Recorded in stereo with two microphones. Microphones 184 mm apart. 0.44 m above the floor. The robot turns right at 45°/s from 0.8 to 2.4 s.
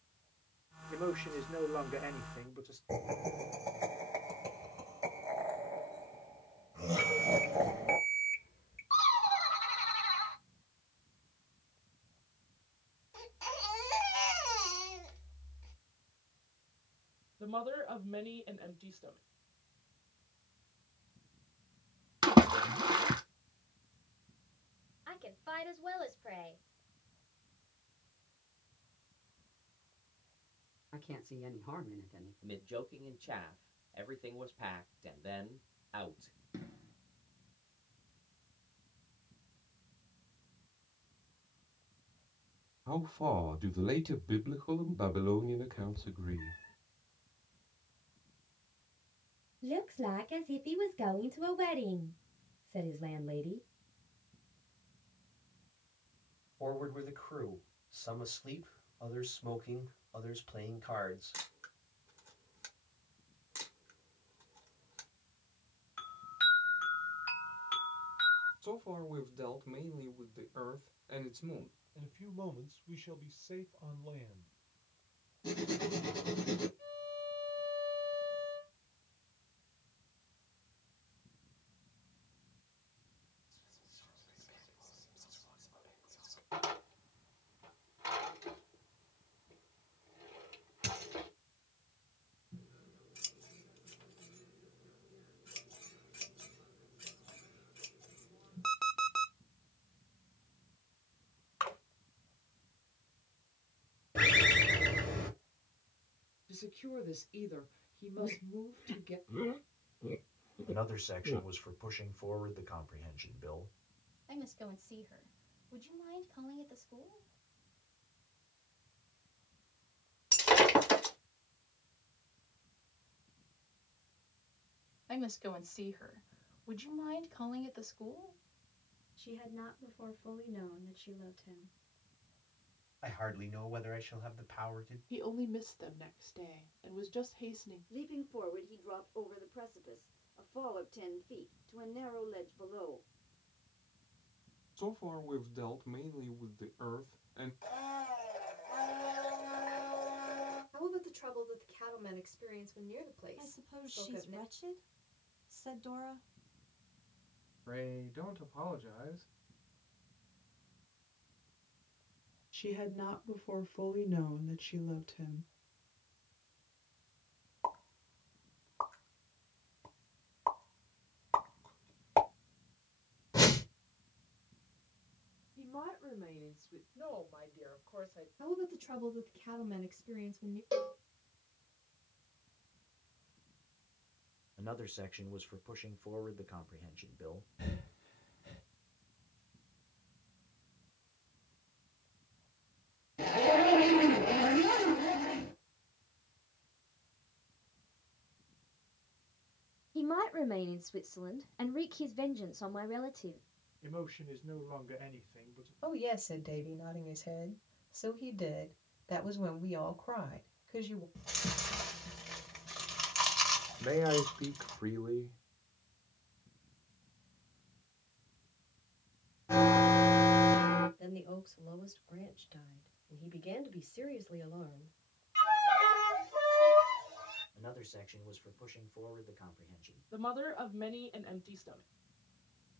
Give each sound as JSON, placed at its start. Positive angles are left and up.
{"t": 0.9, "sound": "a man speaking", "side_deg": -10, "distance_m": 0.9}
{"t": 2.9, "sound": "laughter", "side_deg": -20, "distance_m": 2.0}
{"t": 7.0, "sound": "an alarm clock", "side_deg": 60, "distance_m": 1.0}
{"t": 8.9, "sound": "laughter", "side_deg": 40, "distance_m": 1.4}
{"t": 13.1, "sound": "a baby crying", "side_deg": 15, "distance_m": 1.9}
{"t": 17.4, "sound": "a woman speaking", "side_deg": -30, "distance_m": 0.9}
{"t": 22.2, "sound": "a splash", "side_deg": -25, "distance_m": 0.6}
{"t": 25.1, "sound": "a woman speaking", "side_deg": -5, "distance_m": 1.6}
{"t": 30.9, "sound": "a man speaking", "side_deg": 5, "distance_m": 1.3}
{"t": 32.4, "sound": "a man speaking", "side_deg": -25, "distance_m": 0.8}
{"t": 36.5, "sound": "an explosion", "side_deg": -20, "distance_m": 1.4}
{"t": 42.9, "sound": "a man speaking", "side_deg": -20, "distance_m": 0.9}
{"t": 45.8, "sound": "a cat meowing", "side_deg": 20, "distance_m": 0.7}
{"t": 49.6, "sound": "a woman speaking", "side_deg": -40, "distance_m": 2.0}
{"t": 56.6, "sound": "a man speaking", "side_deg": 10, "distance_m": 2.5}
{"t": 61.3, "sound": "a camera shutter", "side_deg": -15, "distance_m": 1.4}
{"t": 66.0, "sound": "a chime", "side_deg": 10, "distance_m": 2.5}
{"t": 68.6, "sound": "a man speaking", "side_deg": -25, "distance_m": 1.2}
{"t": 72.0, "sound": "a man speaking", "side_deg": -35, "distance_m": 2.0}
{"t": 75.4, "sound": "writing", "side_deg": 25, "distance_m": 1.6}
{"t": 76.8, "sound": "a violin", "side_deg": -55, "distance_m": 1.0}
{"t": 83.5, "sound": "whispering", "side_deg": 20, "distance_m": 0.7}
{"t": 86.5, "sound": "a drawer", "side_deg": -15, "distance_m": 1.7}
{"t": 90.8, "sound": "a dropped coin", "side_deg": -65, "distance_m": 0.6}
{"t": 92.5, "sound": "scissors", "side_deg": -35, "distance_m": 1.2}
{"t": 98.6, "sound": "an alarm clock", "side_deg": 0, "distance_m": 0.6}
{"t": 101.6, "sound": "a splash", "side_deg": 15, "distance_m": 2.5}
{"t": 104.2, "sound": "a bird", "side_deg": 10, "distance_m": 2.0}
{"t": 106.5, "sound": "a woman speaking", "side_deg": 65, "distance_m": 1.6}
{"t": 108.2, "sound": "a squeak", "side_deg": 10, "distance_m": 0.6}
{"t": 110.7, "sound": "a man speaking", "side_deg": 10, "distance_m": 2.5}
{"t": 114.3, "sound": "a woman speaking", "side_deg": -15, "distance_m": 2.0}
{"t": 120.3, "sound": "breaking glass", "side_deg": 10, "distance_m": 2.0}
{"t": 125.1, "sound": "a woman speaking", "side_deg": 0, "distance_m": 2.5}
{"t": 129.2, "sound": "a woman speaking", "side_deg": 30, "distance_m": 2.0}
{"t": 133.0, "sound": "a man speaking", "side_deg": 5, "distance_m": 2.5}
{"t": 135.1, "sound": "a woman speaking", "side_deg": 25, "distance_m": 1.0}
{"t": 137.9, "sound": "a woman speaking", "side_deg": 20, "distance_m": 1.1}
{"t": 144.8, "sound": "a man speaking", "side_deg": 25, "distance_m": 1.1}
{"t": 147.6, "sound": "a blender", "side_deg": 45, "distance_m": 1.3}
{"t": 150.7, "sound": "a woman speaking", "side_deg": -30, "distance_m": 2.0}
{"t": 153.4, "sound": "a woman speaking", "side_deg": -30, "distance_m": 1.1}
{"t": 157.7, "sound": "a man speaking", "side_deg": 15, "distance_m": 2.5}
{"t": 162.5, "sound": "a woman speaking", "side_deg": 45, "distance_m": 1.1}
{"t": 167.6, "sound": "a pop", "side_deg": 10, "distance_m": 0.8}
{"t": 173.3, "sound": "a whoosh", "side_deg": 20, "distance_m": 0.6}
{"t": 175.6, "sound": "a woman speaking", "side_deg": 15, "distance_m": 1.4}
{"t": 176.9, "sound": "a woman speaking", "side_deg": 15, "distance_m": 2.0}
{"t": 178.4, "sound": "a woman speaking", "side_deg": -45, "distance_m": 1.4}
{"t": 180.7, "sound": "a cowbell", "side_deg": -20, "distance_m": 2.0}
{"t": 184.6, "sound": "a man speaking", "side_deg": -10, "distance_m": 0.9}
{"t": 187.6, "sound": "breathing", "side_deg": 75, "distance_m": 1.0}
{"t": 193.2, "sound": "a zipper", "side_deg": 50, "distance_m": 1.6}
{"t": 199.9, "sound": "a woman speaking", "side_deg": 20, "distance_m": 0.7}
{"t": 203.8, "sound": "a man speaking", "side_deg": -30, "distance_m": 1.3}
{"t": 205.8, "sound": "a woman speaking", "side_deg": 25, "distance_m": 2.0}
{"t": 211.2, "sound": "chewing", "side_deg": 0, "distance_m": 1.4}
{"t": 213.8, "sound": "a man speaking", "side_deg": -20, "distance_m": 0.8}
{"t": 219.5, "sound": "an alarm", "side_deg": 15, "distance_m": 0.6}
{"t": 221.0, "sound": "a woman speaking", "side_deg": 45, "distance_m": 1.7}
{"t": 225.3, "sound": "a violin", "side_deg": -20, "distance_m": 2.0}
{"t": 227.6, "sound": "a man speaking", "side_deg": 20, "distance_m": 2.0}
{"t": 230.1, "sound": "a woman speaking", "side_deg": 20, "distance_m": 1.2}